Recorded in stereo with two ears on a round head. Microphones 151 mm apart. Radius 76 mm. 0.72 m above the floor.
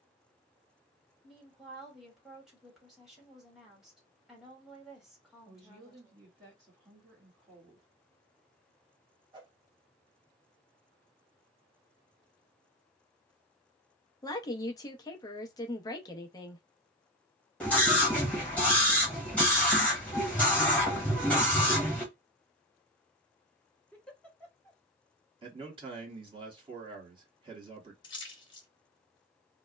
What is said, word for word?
Meanwhile the approach of the procession was announced, and only this calmed her a little. Yielding to the effects of hunger and cold. Lucky you two caperers didn't break anything. At no time these last four hours had his opportunity.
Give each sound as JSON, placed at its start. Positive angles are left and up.
{"t": 1.2, "sound": "a woman speaking", "side_deg": 0, "distance_m": 1.4}
{"t": 5.5, "sound": "a woman speaking", "side_deg": -20, "distance_m": 1.4}
{"t": 9.3, "sound": "a whoosh", "side_deg": -25, "distance_m": 0.9}
{"t": 14.2, "sound": "a woman speaking", "side_deg": 20, "distance_m": 0.6}
{"t": 17.6, "sound": "a scream", "side_deg": 10, "distance_m": 1.3}
{"t": 23.9, "sound": "a giggle", "side_deg": 10, "distance_m": 0.7}
{"t": 25.4, "sound": "a man speaking", "side_deg": -30, "distance_m": 1.2}
{"t": 28.0, "sound": "a splash", "side_deg": 25, "distance_m": 0.8}